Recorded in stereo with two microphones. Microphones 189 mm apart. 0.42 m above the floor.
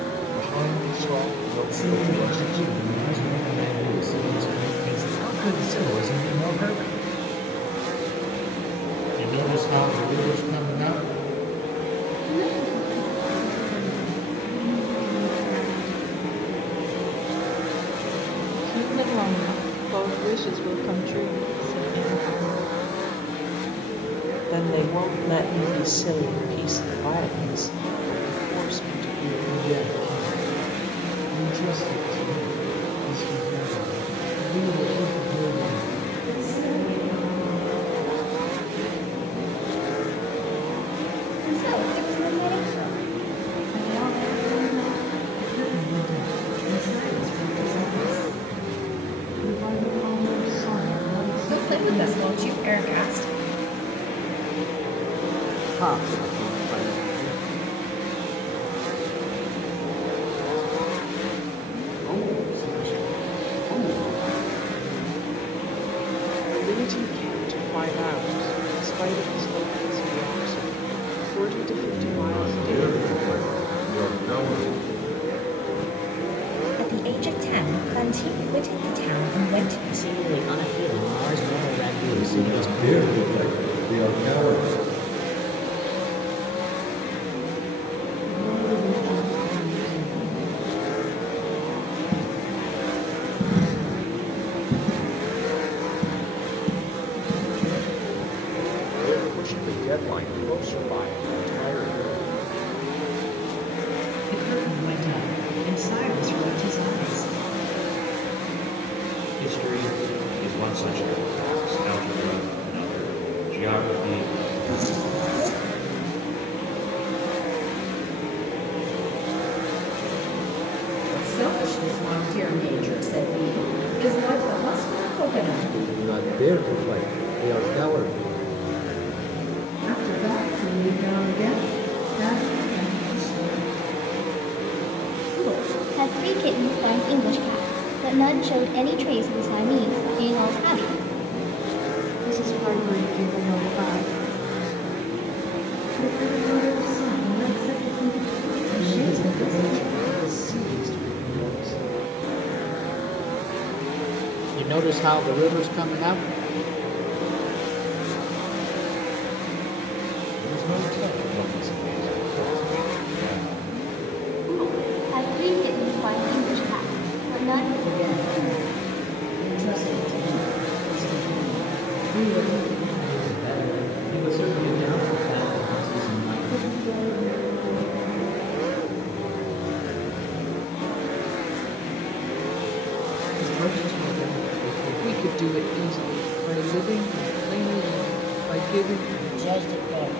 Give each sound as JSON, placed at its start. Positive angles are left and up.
{"t": 0.4, "sound": "a man speaking", "side_deg": -45, "distance_m": 1.4}
{"t": 1.7, "sound": "a man speaking", "side_deg": -60, "distance_m": 5.0}
{"t": 5.2, "sound": "a man speaking", "side_deg": 5, "distance_m": 1.8}
{"t": 9.2, "sound": "a man speaking", "side_deg": -60, "distance_m": 3.5}
{"t": 12.3, "sound": "a woman speaking", "side_deg": -60, "distance_m": 3.5}
{"t": 18.5, "sound": "a woman speaking", "side_deg": -25, "distance_m": 1.0}
{"t": 24.5, "sound": "a woman speaking", "side_deg": 30, "distance_m": 1.1}
{"t": 29.5, "sound": "a man speaking", "side_deg": -50, "distance_m": 3.5}
{"t": 36.3, "sound": "a woman speaking", "side_deg": -70, "distance_m": 10.0}
{"t": 41.4, "sound": "a woman speaking", "side_deg": 35, "distance_m": 2.0}
{"t": 43.7, "sound": "a woman speaking", "side_deg": -10, "distance_m": 3.5}
{"t": 45.4, "sound": "a woman speaking", "side_deg": -70, "distance_m": 4.0}
{"t": 49.4, "sound": "a woman speaking", "side_deg": -25, "distance_m": 4.0}
{"t": 51.5, "sound": "a woman speaking", "side_deg": -55, "distance_m": 1.8}
{"t": 55.7, "sound": "a man speaking", "side_deg": -5, "distance_m": 0.8}
{"t": 62.0, "sound": "a man speaking", "side_deg": 10, "distance_m": 3.0}
{"t": 66.5, "sound": "a woman speaking", "side_deg": 5, "distance_m": 1.0}
{"t": 71.9, "sound": "a man speaking", "side_deg": -15, "distance_m": 5.0}
{"t": 76.8, "sound": "a woman speaking", "side_deg": -55, "distance_m": 1.8}
{"t": 79.9, "sound": "a man speaking", "side_deg": 25, "distance_m": 1.0}
{"t": 82.1, "sound": "a man speaking", "side_deg": -50, "distance_m": 7.0}
{"t": 88.3, "sound": "a woman speaking", "side_deg": -35, "distance_m": 7.0}
{"t": 92.1, "sound": "a dropped coin", "side_deg": -40, "distance_m": 0.6}
{"t": 99.0, "sound": "a man speaking", "side_deg": 25, "distance_m": 1.3}
{"t": 104.3, "sound": "a woman speaking", "side_deg": -55, "distance_m": 4.5}
{"t": 109.4, "sound": "a man speaking", "side_deg": -40, "distance_m": 4.0}
{"t": 114.6, "sound": "a zipper", "side_deg": -35, "distance_m": 2.0}
{"t": 121.1, "sound": "a woman speaking", "side_deg": 0, "distance_m": 7.5}
{"t": 125.7, "sound": "a man speaking", "side_deg": -30, "distance_m": 1.0}
{"t": 129.8, "sound": "a woman speaking", "side_deg": -15, "distance_m": 6.0}
{"t": 135.4, "sound": "a woman speaking", "side_deg": -45, "distance_m": 2.0}
{"t": 142.2, "sound": "a woman speaking", "side_deg": -20, "distance_m": 3.0}
{"t": 146.0, "sound": "a woman speaking", "side_deg": -5, "distance_m": 6.5}
{"t": 148.8, "sound": "a man speaking", "side_deg": -25, "distance_m": 3.5}
{"t": 154.6, "sound": "a man speaking", "side_deg": -25, "distance_m": 0.9}
{"t": 160.4, "sound": "a man speaking", "side_deg": -50, "distance_m": 2.0}
{"t": 164.5, "sound": "a woman speaking", "side_deg": -25, "distance_m": 3.0}
{"t": 167.8, "sound": "a man speaking", "side_deg": -60, "distance_m": 4.5}
{"t": 173.0, "sound": "a man speaking", "side_deg": 20, "distance_m": 8.0}
{"t": 176.5, "sound": "a woman speaking", "side_deg": -10, "distance_m": 9.5}
{"t": 183.4, "sound": "a man speaking", "side_deg": -30, "distance_m": 4.0}
{"t": 185.0, "sound": "a woman speaking", "side_deg": 5, "distance_m": 0.8}
{"t": 189.1, "sound": "a man speaking", "side_deg": -35, "distance_m": 1.7}